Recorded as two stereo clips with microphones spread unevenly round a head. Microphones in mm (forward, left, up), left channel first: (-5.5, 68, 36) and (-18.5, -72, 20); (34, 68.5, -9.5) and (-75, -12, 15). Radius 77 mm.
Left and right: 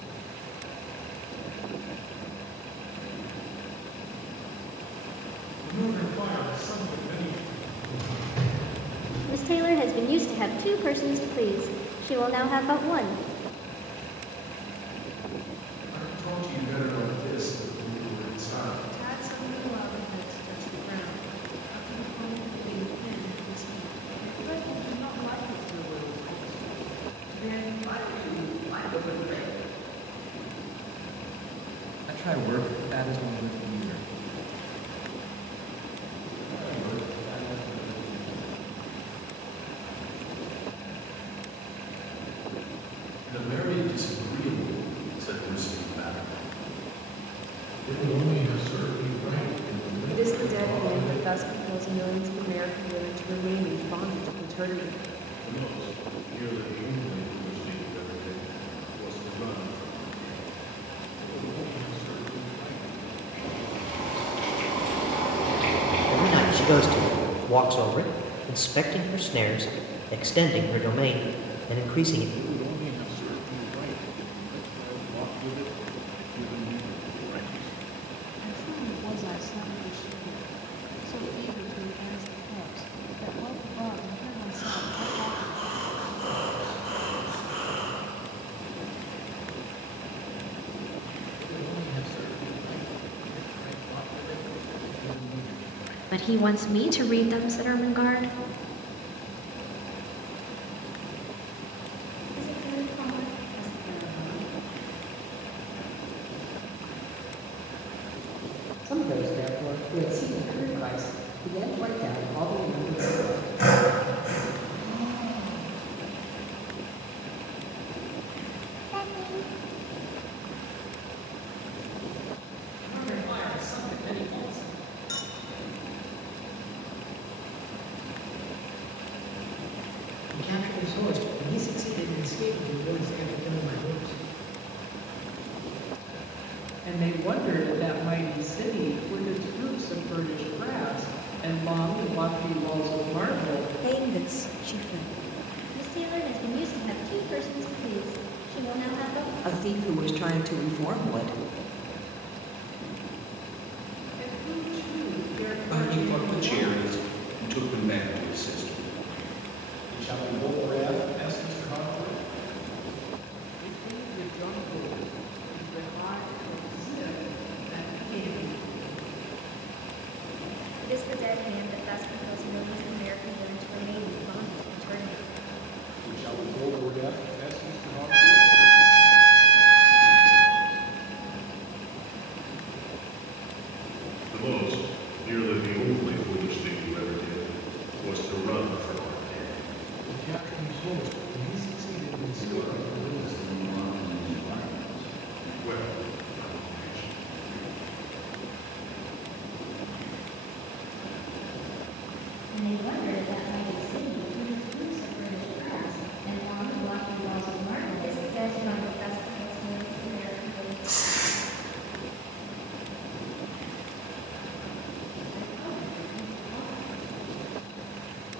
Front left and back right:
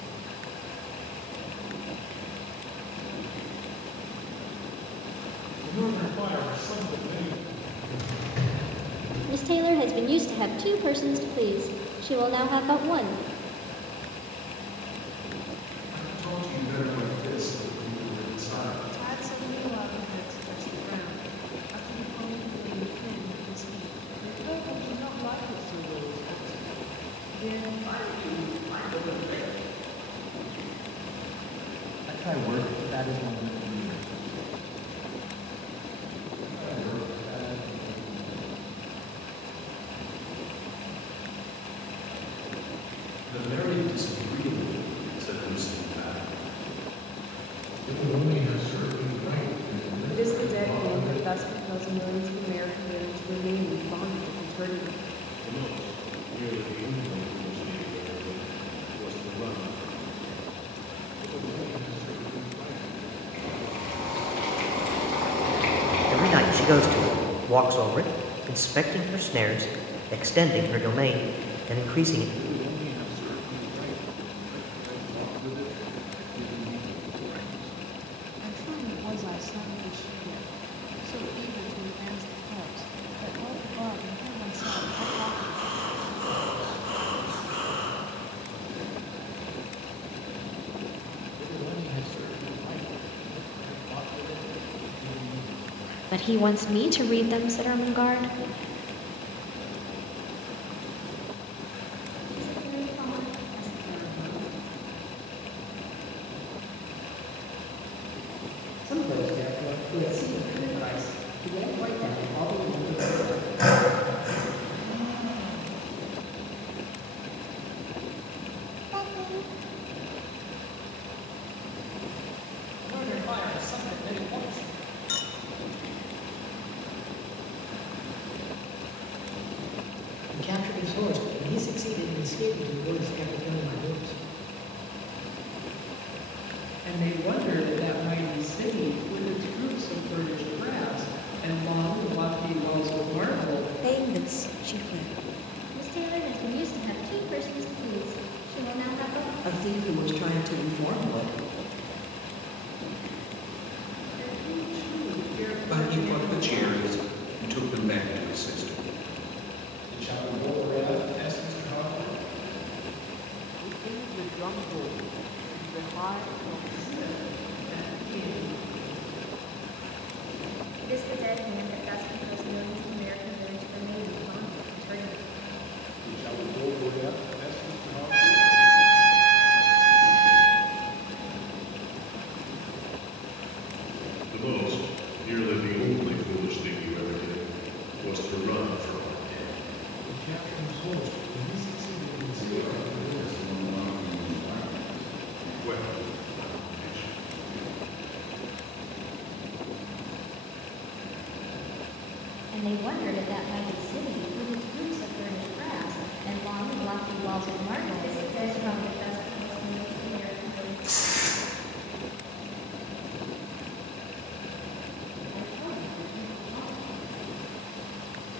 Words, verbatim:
Miss Taylor has been used to have two persons to please. She will now have but one. I could talk to you better like this if we were inside. Tad suddenly allowed her head to touch the ground. After the pony had laid a pin at his feet. I thought you did not like it, Sir Willis answered. Then why did you find it with me? I try to work, but that is one of the year. I try to work, but that is one of the year. The very disagreeable, said Lucy back. It would only have served you right. It is the dead hand that thus compels millions of American women to remain in bondage of maternity. Who knows? Nearly the only thing which made it better was to run. It would only have served you right. Every night she goes to it, walks over it, inspecting her snares, extending her domain, and increasing it. But he wants me to read them, said Ermengarde. Some of those, therefore, who had seen the good advice began to write down all the numbers of them. Captured his horse, and he succeeded in escaping to the woods after killing my horse. And they wondered at that mighty city with its roofs of burnished brass and long and lofty walls of marble. Paying this, she fled. Miss Taylor has been used to have two persons to please. She will now have but a thief who was trying to reform wood. But he plucked the cherries and took them back to his sister. Shall we roll around? Asked Mister Harper. We think the jungle is the heart of sin and king. It is the dead hand that thus compels millions of American women to remain in bondage of maternity. Shall we roll around? Asked Mister Harper. The most, nearly the only foolish thing you ever did, was to run from Captain's horse, and he succeeded in escaping the woods and long environments. Well, I won't mention it. And they wondered at that mighty city with its roofs of burnished brass and long and lofty walls of marble. This is dead hand that thus compels millions of American women.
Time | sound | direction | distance
5.7 | a man speaking | 90° left | 1.4 m
7.5 | a cupboard door | 20° left | 3 m
9.3 | a woman speaking | 160° left | 0.7 m
15.9 | a man speaking | 55° left | 3 m
18.9 | a woman speaking | 60° left | 1.2 m
24.4 | a woman speaking | 70° left | 0.9 m
27.8 | a man speaking | 70° left | 2.5 m
32.1 | a man speaking | 75° right | 0.9 m
36.4 | a man speaking | 30° left | 3.5 m
43.3 | a man speaking | 50° left | 3.5 m
47.9 | a man speaking | 25° left | 4.5 m
50.1 | a woman speaking | 30° right | 1.0 m
55.4 | a man speaking | 80° left | 1.5 m
61.2 | a man speaking | 65° left | 2 m
63.3 | boiling | 45° left | 3 m
66.1 | a man speaking | 140° left | 0.9 m
72.4 | a man speaking | 125° right | 0.6 m
78.4 | a woman speaking | 150° left | 1.0 m
84.6 | breathing | 35° left | 4.5 m
91.4 | a man speaking | 80° left | 1.2 m
96.1 | a woman speaking | 80° left | 0.6 m
102.4 | a woman speaking | 50° left | 1.5 m
108.8 | a man speaking | 10° right | 1.4 m
113.0 | sawing | 95° left | 3.5 m
114.6 | a blender | 140° right | 1.1 m
118.9 | a child speaking | 160° left | 0.8 m
122.8 | a man speaking | 90° left | 2.5 m
125.1 | a clink | 25° left | 0.5 m
130.3 | a man speaking | 70° left | 1.8 m
136.8 | a woman speaking | 5° left | 1.6 m
143.8 | a woman speaking | 45° left | 0.6 m
145.7 | a woman speaking | 40° left | 1.5 m
149.4 | a woman speaking | 5° right | 1.2 m
154.2 | a woman speaking | 15° left | 2.5 m
155.7 | a man speaking | 55° left | 1.8 m
159.9 | a man speaking | 5° left | 3.5 m
163.6 | a woman speaking | 110° left | 0.7 m
166.7 | a woman speaking | 55° left | 2.5 m
170.8 | a woman speaking | 120° right | 1.0 m
176.1 | a man speaking | 25° right | 0.9 m
178.1 | a trumpet | 100° right | 0.6 m
184.3 | a man speaking | 5° left | 2.5 m
190.1 | a man speaking | 10° right | 3.5 m
192.4 | a man speaking | 30° left | 1.6 m
195.6 | a man speaking | 65° left | 3 m
202.5 | a woman speaking | 125° left | 1.5 m
208.0 | a woman speaking | straight ahead | 3 m
210.8 | tearing paper | 15° left | 2.5 m
215.3 | a woman speaking | 30° left | 1.6 m